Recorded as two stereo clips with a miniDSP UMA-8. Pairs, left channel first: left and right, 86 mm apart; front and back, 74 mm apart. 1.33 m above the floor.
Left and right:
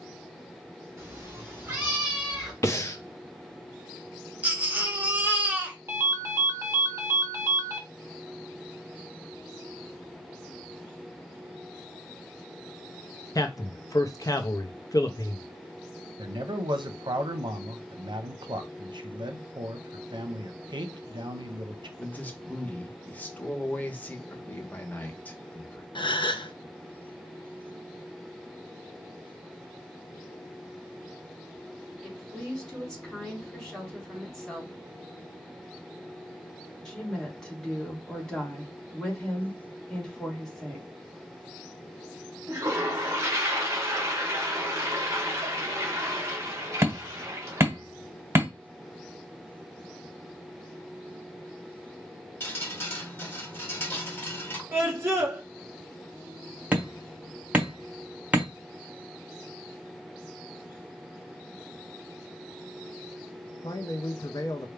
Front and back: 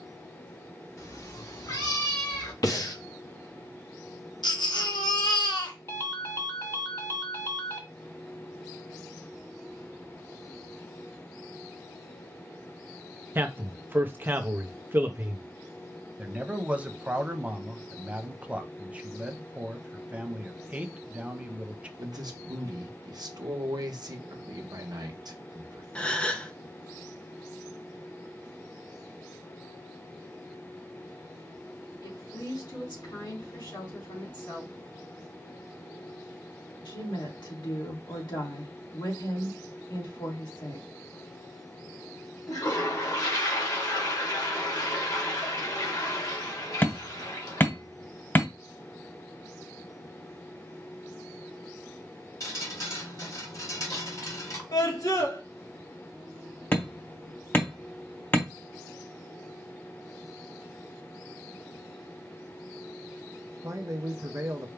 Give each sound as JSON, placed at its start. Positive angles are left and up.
{"t": 1.0, "sound": "a cat meowing", "azimuth_deg": -30, "distance_m": 2.0}
{"t": 2.6, "sound": "breathing", "azimuth_deg": 35, "distance_m": 0.8}
{"t": 4.4, "sound": "a baby crying", "azimuth_deg": -20, "distance_m": 1.0}
{"t": 5.9, "sound": "a ringtone", "azimuth_deg": -40, "distance_m": 0.9}
{"t": 13.3, "sound": "a man speaking", "azimuth_deg": 125, "distance_m": 0.6}
{"t": 16.2, "sound": "a man speaking", "azimuth_deg": -110, "distance_m": 0.7}
{"t": 22.0, "sound": "a man speaking", "azimuth_deg": 160, "distance_m": 0.9}
{"t": 25.9, "sound": "a gasp", "azimuth_deg": 75, "distance_m": 0.5}
{"t": 32.0, "sound": "a woman speaking", "azimuth_deg": 5, "distance_m": 3.0}
{"t": 36.9, "sound": "a woman speaking", "azimuth_deg": 5, "distance_m": 2.0}
{"t": 42.5, "sound": "a toilet flushing", "azimuth_deg": -35, "distance_m": 1.0}
{"t": 46.8, "sound": "hammering", "azimuth_deg": -45, "distance_m": 1.3}
{"t": 52.4, "sound": "dripping", "azimuth_deg": 25, "distance_m": 1.7}
{"t": 54.7, "sound": "a scream", "azimuth_deg": -30, "distance_m": 2.5}
{"t": 56.7, "sound": "hammering", "azimuth_deg": -30, "distance_m": 1.1}
{"t": 63.6, "sound": "a man speaking", "azimuth_deg": 135, "distance_m": 0.6}